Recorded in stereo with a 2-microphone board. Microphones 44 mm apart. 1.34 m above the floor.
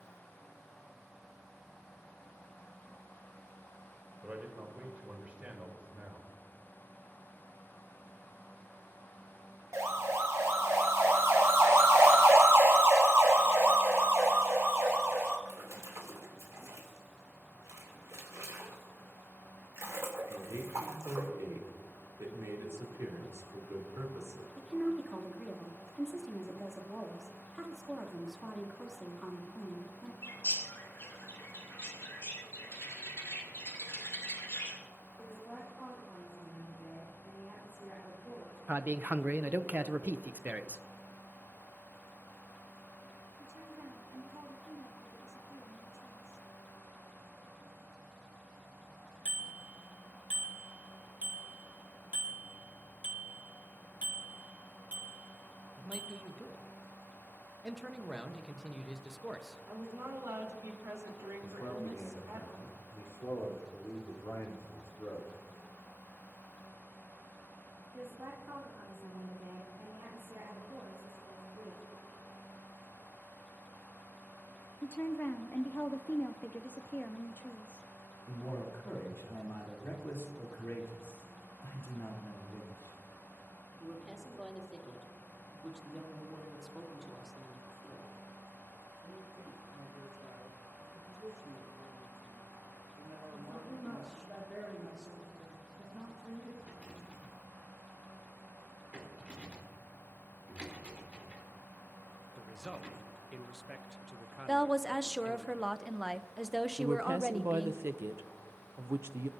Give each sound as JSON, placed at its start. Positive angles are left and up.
{"t": 4.2, "sound": "a man speaking", "side_deg": -30, "distance_m": 5.0}
{"t": 9.7, "sound": "a siren", "side_deg": -85, "distance_m": 2.0}
{"t": 15.4, "sound": "a splash", "side_deg": -75, "distance_m": 3.0}
{"t": 20.3, "sound": "a man speaking", "side_deg": -90, "distance_m": 3.5}
{"t": 24.6, "sound": "a woman speaking", "side_deg": 5, "distance_m": 2.5}
{"t": 30.2, "sound": "a bird", "side_deg": 65, "distance_m": 3.0}
{"t": 35.2, "sound": "a woman speaking", "side_deg": 30, "distance_m": 4.0}
{"t": 38.7, "sound": "a man speaking", "side_deg": -35, "distance_m": 0.6}
{"t": 43.4, "sound": "a woman speaking", "side_deg": -85, "distance_m": 2.5}
{"t": 49.2, "sound": "a bicycle bell", "side_deg": -40, "distance_m": 2.5}
{"t": 55.8, "sound": "a man speaking", "side_deg": 0, "distance_m": 1.1}
{"t": 59.7, "sound": "a woman speaking", "side_deg": -85, "distance_m": 3.5}
{"t": 61.4, "sound": "a man speaking", "side_deg": 85, "distance_m": 3.5}
{"t": 67.9, "sound": "a woman speaking", "side_deg": -70, "distance_m": 3.0}
{"t": 74.8, "sound": "a woman speaking", "side_deg": 45, "distance_m": 0.5}
{"t": 78.3, "sound": "a man speaking", "side_deg": 60, "distance_m": 3.5}
{"t": 83.8, "sound": "a woman speaking", "side_deg": -5, "distance_m": 3.5}
{"t": 89.0, "sound": "a man speaking", "side_deg": -75, "distance_m": 5.5}
{"t": 93.3, "sound": "a man speaking", "side_deg": 10, "distance_m": 3.0}
{"t": 96.6, "sound": "a rattle", "side_deg": -25, "distance_m": 4.5}
{"t": 102.3, "sound": "a man speaking", "side_deg": 5, "distance_m": 0.8}
{"t": 104.5, "sound": "a woman speaking", "side_deg": -5, "distance_m": 0.7}
{"t": 106.8, "sound": "a woman speaking", "side_deg": -60, "distance_m": 0.6}